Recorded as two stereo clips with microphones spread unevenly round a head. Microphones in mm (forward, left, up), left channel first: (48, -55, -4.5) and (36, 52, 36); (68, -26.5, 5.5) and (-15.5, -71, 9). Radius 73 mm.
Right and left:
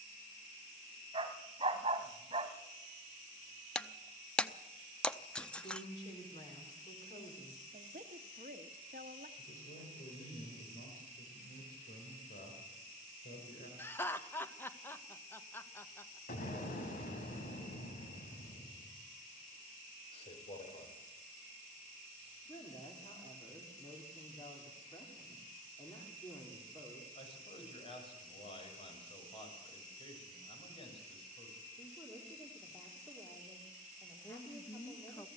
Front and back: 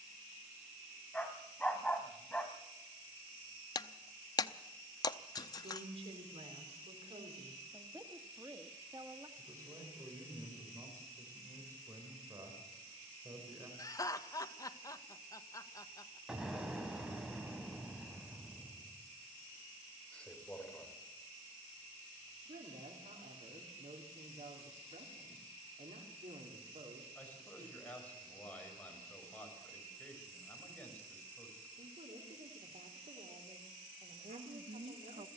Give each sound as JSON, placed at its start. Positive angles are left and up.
{"t": 1.1, "sound": "a dog barking", "azimuth_deg": 115, "distance_m": 1.7}
{"t": 3.8, "sound": "breaking glass", "azimuth_deg": 20, "distance_m": 0.6}
{"t": 5.6, "sound": "a woman speaking", "azimuth_deg": -140, "distance_m": 4.5}
{"t": 7.7, "sound": "a woman speaking", "azimuth_deg": 140, "distance_m": 1.2}
{"t": 9.4, "sound": "a man speaking", "azimuth_deg": -95, "distance_m": 4.5}
{"t": 13.8, "sound": "laughter", "azimuth_deg": -20, "distance_m": 1.4}
{"t": 16.3, "sound": "an explosion", "azimuth_deg": -70, "distance_m": 2.5}
{"t": 20.1, "sound": "a man speaking", "azimuth_deg": -50, "distance_m": 4.0}
{"t": 22.4, "sound": "a woman speaking", "azimuth_deg": -150, "distance_m": 3.0}
{"t": 27.1, "sound": "a man speaking", "azimuth_deg": -45, "distance_m": 6.0}
{"t": 31.8, "sound": "a woman speaking", "azimuth_deg": -170, "distance_m": 2.5}
{"t": 34.2, "sound": "a woman speaking", "azimuth_deg": -150, "distance_m": 1.4}